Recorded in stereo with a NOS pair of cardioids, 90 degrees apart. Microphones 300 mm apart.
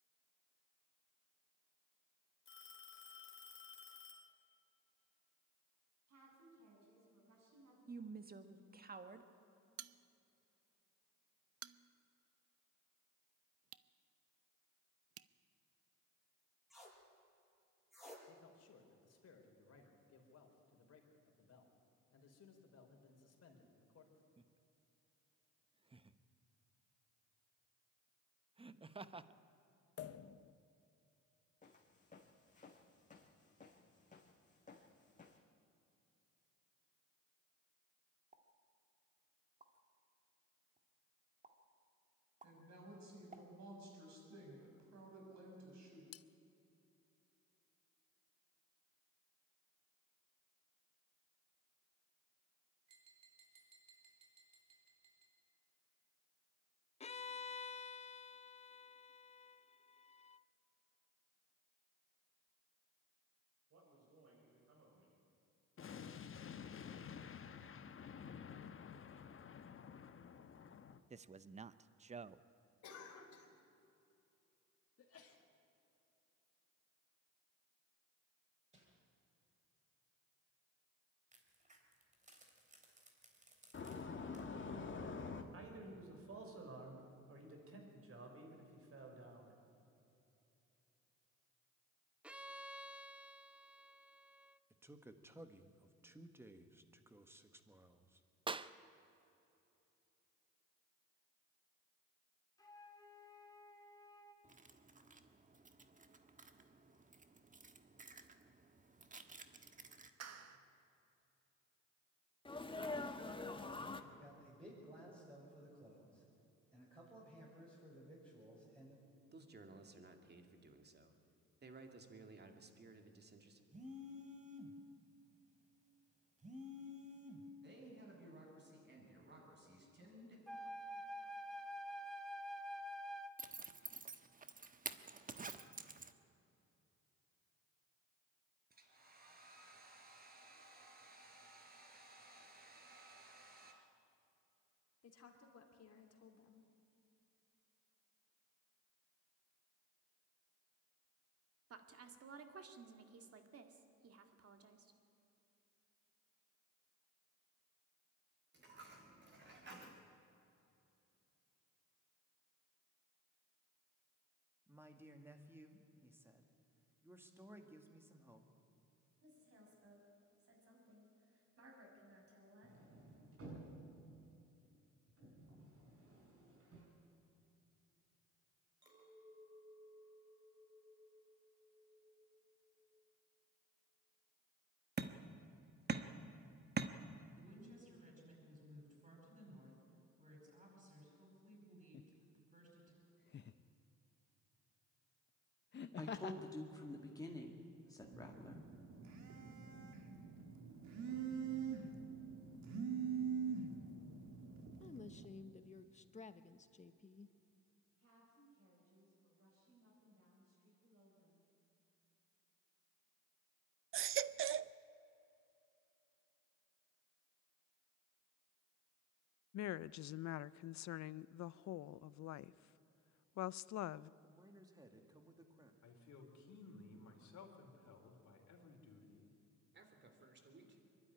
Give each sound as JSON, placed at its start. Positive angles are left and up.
{"t": 2.5, "sound": "a phone ringing", "azimuth_deg": 45, "distance_m": 3.0}
{"t": 6.1, "sound": "a woman speaking", "azimuth_deg": -65, "distance_m": 7.5}
{"t": 7.9, "sound": "a woman speaking", "azimuth_deg": -30, "distance_m": 1.7}
{"t": 9.8, "sound": "a bell", "azimuth_deg": -55, "distance_m": 0.6}
{"t": 16.7, "sound": "tape being pulled", "azimuth_deg": 0, "distance_m": 5.5}
{"t": 18.3, "sound": "a man speaking", "azimuth_deg": 55, "distance_m": 4.0}
{"t": 24.4, "sound": "laughter", "azimuth_deg": -20, "distance_m": 0.9}
{"t": 30.0, "sound": "a pop", "azimuth_deg": 50, "distance_m": 0.8}
{"t": 31.6, "sound": "footsteps", "azimuth_deg": 25, "distance_m": 3.5}
{"t": 38.3, "sound": "a pop", "azimuth_deg": -25, "distance_m": 1.9}
{"t": 42.4, "sound": "a woman speaking", "azimuth_deg": -65, "distance_m": 7.0}
{"t": 46.1, "sound": "cutlery clinking", "azimuth_deg": 55, "distance_m": 0.6}
{"t": 52.9, "sound": "tapping", "azimuth_deg": -65, "distance_m": 4.0}
{"t": 57.0, "sound": "a violin", "azimuth_deg": 20, "distance_m": 0.5}
{"t": 63.7, "sound": "a man speaking", "azimuth_deg": -55, "distance_m": 5.5}
{"t": 65.8, "sound": "an explosion", "azimuth_deg": 45, "distance_m": 1.0}
{"t": 71.1, "sound": "a man speaking", "azimuth_deg": -25, "distance_m": 0.6}
{"t": 72.8, "sound": "a cough", "azimuth_deg": 70, "distance_m": 3.5}
{"t": 75.0, "sound": "a sneeze", "azimuth_deg": 50, "distance_m": 2.5}
{"t": 78.7, "sound": "crumpling", "azimuth_deg": -20, "distance_m": 9.5}
{"t": 81.3, "sound": "a crack", "azimuth_deg": -25, "distance_m": 3.5}
{"t": 83.7, "sound": "a door slam", "azimuth_deg": 40, "distance_m": 1.9}
{"t": 85.5, "sound": "a man speaking", "azimuth_deg": -45, "distance_m": 5.5}
{"t": 92.2, "sound": "a violin", "azimuth_deg": -5, "distance_m": 0.6}
{"t": 94.7, "sound": "a man speaking", "azimuth_deg": -10, "distance_m": 1.5}
{"t": 98.5, "sound": "a clap", "azimuth_deg": -20, "distance_m": 0.6}
{"t": 102.6, "sound": "a flute", "azimuth_deg": 10, "distance_m": 2.5}
{"t": 104.4, "sound": "cutlery clinking", "azimuth_deg": -25, "distance_m": 1.4}
{"t": 110.2, "sound": "a clap", "azimuth_deg": -60, "distance_m": 1.5}
{"t": 112.5, "sound": "a sneeze", "azimuth_deg": 15, "distance_m": 1.9}
{"t": 114.1, "sound": "a man speaking", "azimuth_deg": -20, "distance_m": 6.0}
{"t": 119.3, "sound": "a man speaking", "azimuth_deg": -35, "distance_m": 2.5}
{"t": 123.7, "sound": "a phone buzzing", "azimuth_deg": -25, "distance_m": 2.5}
{"t": 127.6, "sound": "a man speaking", "azimuth_deg": -35, "distance_m": 7.5}
{"t": 130.5, "sound": "a flute", "azimuth_deg": 0, "distance_m": 2.0}
{"t": 133.4, "sound": "a zipper", "azimuth_deg": -30, "distance_m": 1.1}
{"t": 138.7, "sound": "a hair dryer", "azimuth_deg": -30, "distance_m": 3.0}
{"t": 145.0, "sound": "a woman speaking", "azimuth_deg": 55, "distance_m": 3.0}
{"t": 151.7, "sound": "a woman speaking", "azimuth_deg": -50, "distance_m": 2.0}
{"t": 158.5, "sound": "a dropped coin", "azimuth_deg": -40, "distance_m": 6.5}
{"t": 164.7, "sound": "a man speaking", "azimuth_deg": -10, "distance_m": 2.5}
{"t": 169.2, "sound": "a woman speaking", "azimuth_deg": -50, "distance_m": 6.5}
{"t": 172.6, "sound": "a sliding door", "azimuth_deg": -50, "distance_m": 6.0}
{"t": 178.8, "sound": "a clink", "azimuth_deg": -15, "distance_m": 7.5}
{"t": 185.0, "sound": "hammering", "azimuth_deg": -35, "distance_m": 1.2}
{"t": 187.4, "sound": "a woman speaking", "azimuth_deg": -25, "distance_m": 10.0}
{"t": 191.9, "sound": "laughter", "azimuth_deg": 35, "distance_m": 0.6}
{"t": 196.0, "sound": "a woman speaking", "azimuth_deg": 10, "distance_m": 2.0}
{"t": 198.0, "sound": "a phone buzzing", "azimuth_deg": -70, "distance_m": 2.0}
{"t": 204.8, "sound": "a woman speaking", "azimuth_deg": 25, "distance_m": 1.0}
{"t": 208.0, "sound": "a woman speaking", "azimuth_deg": -45, "distance_m": 5.5}
{"t": 213.9, "sound": "a baby crying", "azimuth_deg": -45, "distance_m": 0.5}
{"t": 219.5, "sound": "a woman speaking", "azimuth_deg": 70, "distance_m": 0.5}
{"t": 224.2, "sound": "a man speaking", "azimuth_deg": -15, "distance_m": 2.5}
{"t": 225.8, "sound": "a man speaking", "azimuth_deg": 65, "distance_m": 4.0}
{"t": 229.7, "sound": "a man speaking", "azimuth_deg": -40, "distance_m": 3.5}